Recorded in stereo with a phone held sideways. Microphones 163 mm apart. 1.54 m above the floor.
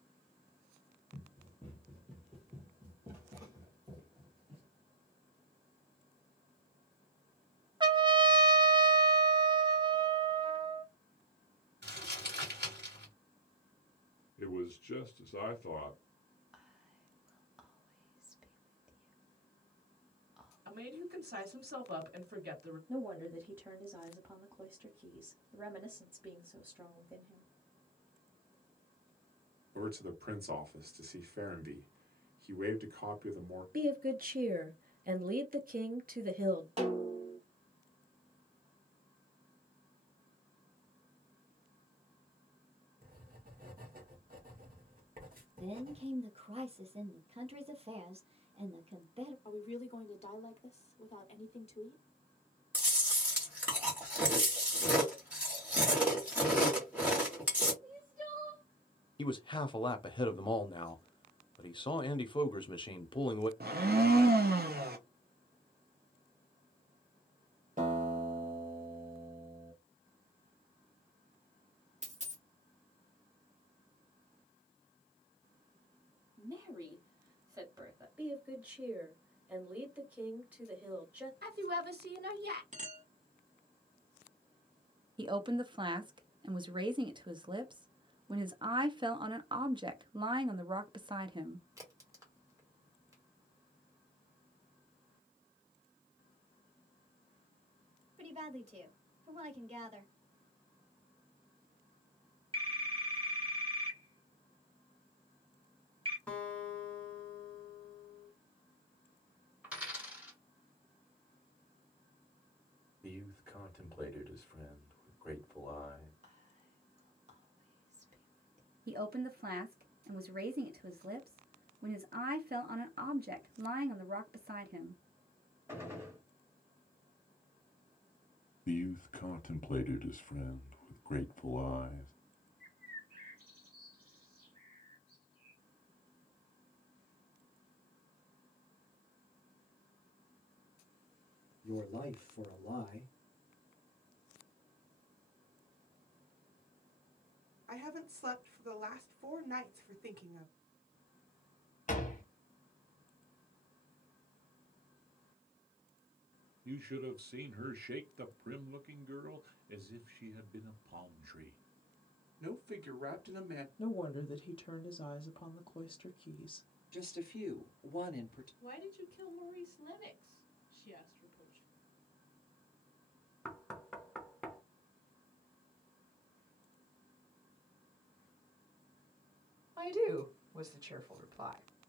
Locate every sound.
1.1 s running footsteps: 20° left (ahead or behind), 1.7 m; by 4.7 s 35° right (ahead or behind), 1.9 m
7.8 s a trumpet: 25° right (ahead or behind), 0.5 m
11.8 s crumpling: 85° right, 1.5 m
14.4 s a man speaking: 75° left (ahead or behind), 0.5 m
16.5 s whispering: 5° right (ahead or behind), 0.7 m
20.6 s a woman speaking: 75° right (ahead or behind), 1.5 m
22.9 s a woman speaking: 15° right (ahead or behind), 0.9 m
29.8 s a man speaking: 70° right (ahead or behind), 1.1 m
33.7 s a woman speaking: 55° right (ahead or behind), 0.7 m
36.8 s a snare drum: 35° right (ahead or behind), 1.0 m
43.0 s writing: 60° right (ahead or behind), 1.0 m
45.6 s a woman speaking: 35° right (ahead or behind), 0.8 m
49.5 s a woman speaking: 40° left (ahead or behind), 1.0 m
52.7 s chewing: 10° right (ahead or behind), 1.4 m
57.8 s crying: 50° right (ahead or behind), 1.3 m
59.2 s a man speaking: 30° left (ahead or behind), 0.5 m
63.6 s a blender: 70° right (ahead or behind), 0.5 m
67.8 s a guitar: 50° right (ahead or behind), 1.3 m
72.0 s a dropped coin: 45° right (ahead or behind), 1.2 m
76.4 s a woman speaking: 20° right (ahead or behind), 0.9 m
78.2 s a woman speaking: 10° right (ahead or behind), 1.4 m
81.4 s a woman speaking: 75° right (ahead or behind), 1.0 m
82.7 s a clink: 45° right (ahead or behind), 1.0 m
85.2 s a woman speaking: 30° right (ahead or behind), 0.5 m
91.8 s a crack: 20° right (ahead or behind), 1.2 m
98.2 s a woman speaking: 40° right (ahead or behind), 1.1 m
102.5 s a phone ringing: 30° right (ahead or behind), 0.6 m
106.3 s a guitar: 5° left (ahead or behind), 1.1 m
109.6 s a dropped coin: 10° right (ahead or behind), 1.8 m
113.0 s a man speaking: 5° right (ahead or behind), 1.5 m
116.2 s whispering: 45° right (ahead or behind), 1.2 m
118.9 s a woman speaking: 65° right (ahead or behind), 0.6 m
125.7 s a gunshot: 15° right (ahead or behind), 1.3 m
128.7 s a man speaking: 50° left (ahead or behind), 0.5 m
132.6 s a bird: 60° right (ahead or behind), 2 m
141.6 s a man speaking: 60° left (ahead or behind), 0.8 m
147.7 s a woman speaking: 75° right (ahead or behind), 1.2 m
151.9 s a door slam: 50° left (ahead or behind), 0.7 m
156.7 s a man speaking: 70° right (ahead or behind), 0.5 m
162.4 s a woman speaking: 80° right, 1.2 m
163.8 s a woman speaking: 30° left (ahead or behind), 0.6 m
166.9 s a woman speaking: 60° left (ahead or behind), 0.9 m
168.6 s a woman speaking: 60° left (ahead or behind), 1.3 m
173.4 s knocking: 5° left (ahead or behind), 0.6 m
179.8 s a woman speaking: 20° right (ahead or behind), 1.4 m